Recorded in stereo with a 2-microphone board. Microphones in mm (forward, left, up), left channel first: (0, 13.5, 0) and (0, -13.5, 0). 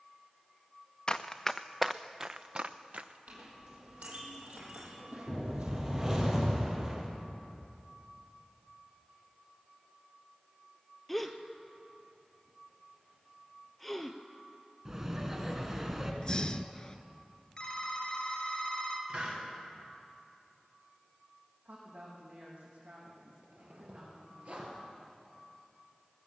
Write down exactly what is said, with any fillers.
Talk about the mayor's extravagance. It could not be easy.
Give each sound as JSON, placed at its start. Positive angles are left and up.
{"t": 1.1, "sound": "running footsteps", "side_deg": 30, "distance_m": 0.7}
{"t": 3.3, "sound": "a clink", "side_deg": -65, "distance_m": 3.0}
{"t": 5.3, "sound": "a whoosh", "side_deg": -20, "distance_m": 2.5}
{"t": 11.1, "sound": "a gasp", "side_deg": 5, "distance_m": 0.9}
{"t": 14.8, "sound": "laughter", "side_deg": -15, "distance_m": 1.2}
{"t": 16.2, "sound": "breathing", "side_deg": 30, "distance_m": 0.6}
{"t": 17.6, "sound": "a phone ringing", "side_deg": 35, "distance_m": 1.5}
{"t": 19.1, "sound": "a hiss", "side_deg": -50, "distance_m": 5.0}
{"t": 21.6, "sound": "a woman speaking", "side_deg": -75, "distance_m": 6.0}
{"t": 23.4, "sound": "a zipper", "side_deg": -60, "distance_m": 3.0}